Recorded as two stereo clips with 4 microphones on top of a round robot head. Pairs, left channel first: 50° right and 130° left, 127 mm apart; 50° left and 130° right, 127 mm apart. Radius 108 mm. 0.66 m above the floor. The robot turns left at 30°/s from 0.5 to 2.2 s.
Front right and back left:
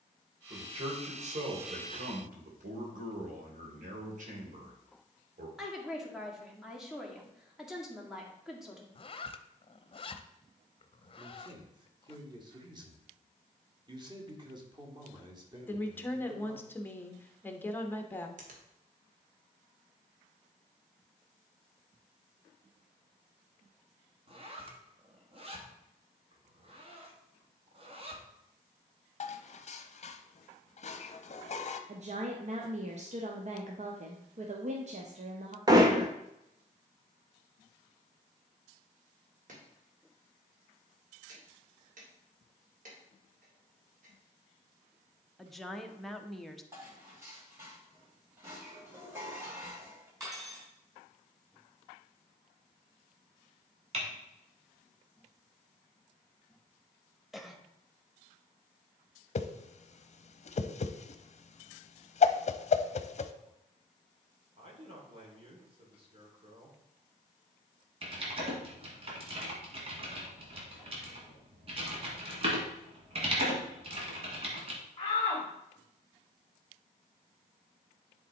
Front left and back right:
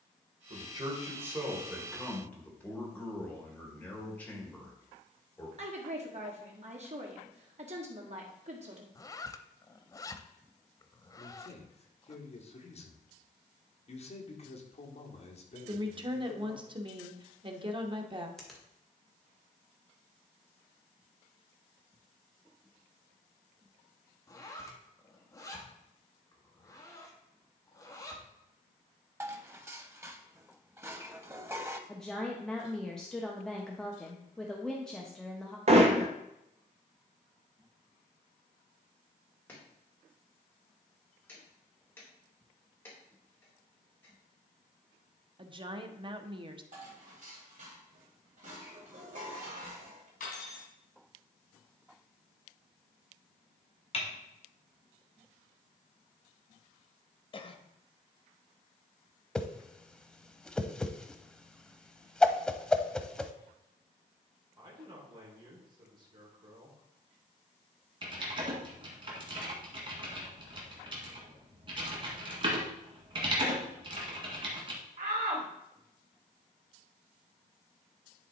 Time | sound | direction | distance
0.5 | a man speaking | straight behind | 2.5 m
5.6 | a woman speaking | 145° right | 2 m
8.9 | a zipper | 10° right | 0.7 m
11.2 | a man speaking | 80° left | 1.8 m
15.7 | a woman speaking | 115° right | 1.2 m
18.4 | a finger snap | 140° left | 1.8 m
24.3 | a zipper | 110° left | 1.7 m
29.2 | dishes clattering | 60° right | 0.8 m
31.9 | a woman speaking | 135° left | 1.0 m
35.7 | hammering | 170° right | 1.0 m
39.5 | chopping | 125° left | 3 m
45.4 | a woman speaking | 140° right | 1.0 m
46.7 | dishes clattering | 160° right | 3 m
50.2 | cutlery clinking | 65° left | 3.5 m
53.9 | typing on a keyboard | 90° left | 3 m
57.3 | a cough | 45° left | 1.2 m
59.4 | a whoosh | 35° right | 0.7 m
64.6 | a man speaking | 175° left | 2 m
68.0 | typing on a keyboard | 175° left | 1.5 m
75.0 | a shout | 105° right | 1.3 m